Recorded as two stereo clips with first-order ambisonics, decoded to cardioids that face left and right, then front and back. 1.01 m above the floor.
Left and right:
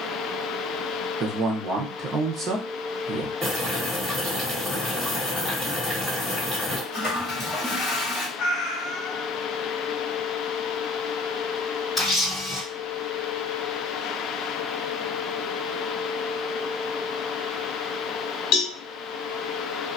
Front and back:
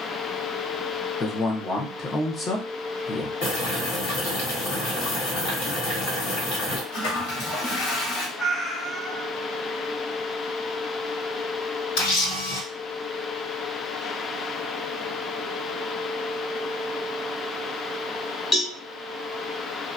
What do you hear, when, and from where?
1.2 s a man speaking: 55° right, 0.8 m
3.4 s boiling: 5° right, 1.8 m
6.9 s a toilet flushing: straight ahead, 1.8 m
8.4 s a cat meowing: 65° left, 0.9 m
12.0 s a camera shutter: 5° left, 1.8 m
18.5 s a cowbell: 65° left, 1.3 m